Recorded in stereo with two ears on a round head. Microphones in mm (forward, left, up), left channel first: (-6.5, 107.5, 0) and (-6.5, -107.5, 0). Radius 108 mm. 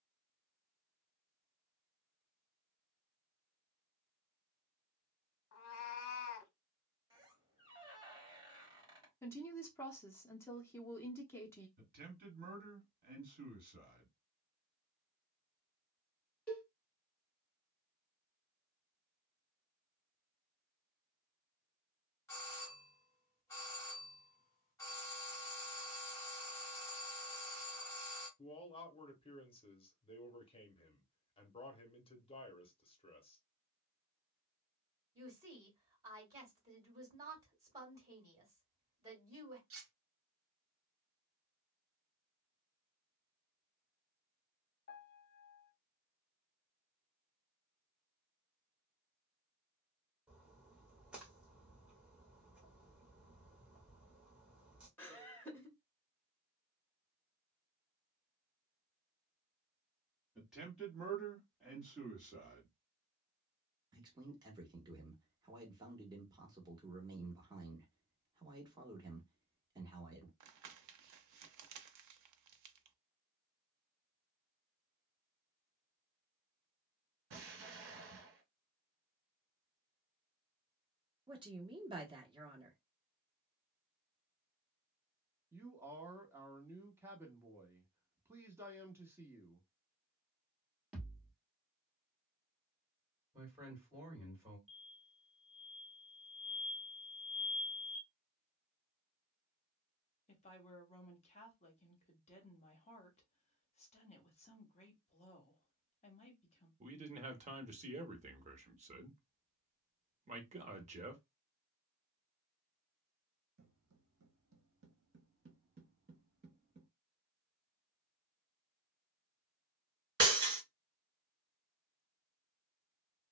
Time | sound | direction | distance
5.5 | a cat meowing | 60° left (ahead or behind) | 0.7 m
7.1 | a squeak | 20° right (ahead or behind) | 1.2 m
9.2 | a woman speaking | 10° left (ahead or behind) | 0.7 m
11.8 | a man speaking | 40° right (ahead or behind) | 1.5 m
16.5 | a cowbell | 5° left (ahead or behind) | 1.6 m
22.3 | a doorbell | 10° left (ahead or behind) | 1.5 m
28.4 | a man speaking | 25° left (ahead or behind) | 0.9 m
35.1 | a woman speaking | 15° right (ahead or behind) | 2 m
39.7 | cutlery clinking | 60° right (ahead or behind) | 0.9 m
44.9 | a piano | 40° left (ahead or behind) | 0.9 m
50.3 | a splash | 5° right (ahead or behind) | 1.1 m
55.0 | laughter | 10° left (ahead or behind) | 1.3 m
60.4 | a man speaking | centre (ahead or behind) | 1.4 m
63.9 | a man speaking | 15° right (ahead or behind) | 0.8 m
70.4 | crumpling | 85° right | 0.5 m
77.3 | an explosion | 65° right (ahead or behind) | 1.1 m
81.3 | a woman speaking | 20° right (ahead or behind) | 0.9 m
85.5 | a man speaking | 10° right (ahead or behind) | 0.7 m
90.9 | a thud | 5° right (ahead or behind) | 1.6 m
93.3 | a man speaking | 10° right (ahead or behind) | 2 m
94.7 | an explosion | 30° right (ahead or behind) | 0.7 m
100.3 | a woman speaking | 30° left (ahead or behind) | 0.9 m
106.8 | a man speaking | 30° right (ahead or behind) | 0.8 m
113.6 | footsteps | 60° right (ahead or behind) | 1.1 m
120.2 | breaking glass | 20° right (ahead or behind) | 2 m